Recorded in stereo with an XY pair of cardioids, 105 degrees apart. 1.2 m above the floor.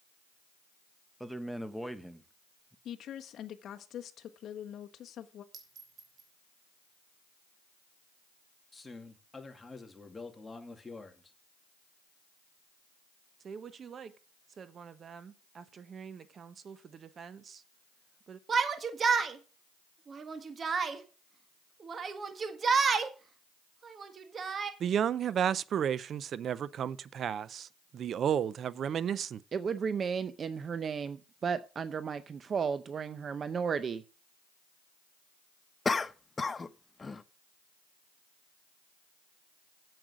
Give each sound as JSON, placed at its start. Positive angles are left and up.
{"t": 1.2, "sound": "a man speaking", "azimuth_deg": 0, "distance_m": 1.4}
{"t": 2.9, "sound": "a woman speaking", "azimuth_deg": 60, "distance_m": 1.4}
{"t": 5.5, "sound": "a clink", "azimuth_deg": -55, "distance_m": 4.0}
{"t": 8.7, "sound": "a man speaking", "azimuth_deg": 20, "distance_m": 2.5}
{"t": 13.4, "sound": "a woman speaking", "azimuth_deg": -45, "distance_m": 1.3}
{"t": 18.5, "sound": "a shout", "azimuth_deg": -40, "distance_m": 1.6}
{"t": 24.8, "sound": "a man speaking", "azimuth_deg": -55, "distance_m": 0.6}
{"t": 29.5, "sound": "a woman speaking", "azimuth_deg": -45, "distance_m": 0.7}
{"t": 35.9, "sound": "a cough", "azimuth_deg": 25, "distance_m": 0.9}